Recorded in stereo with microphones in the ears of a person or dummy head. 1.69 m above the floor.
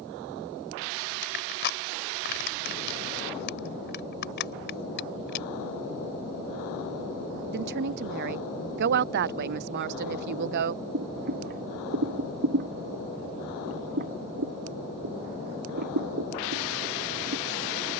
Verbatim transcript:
Then turning to Mary, "Go out that way, Miss Marston, if you will go."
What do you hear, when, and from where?
1.2 s crushing: 50° left (ahead or behind)
7.5 s a woman speaking: 55° right (ahead or behind)
10.9 s boiling: 50° right (ahead or behind)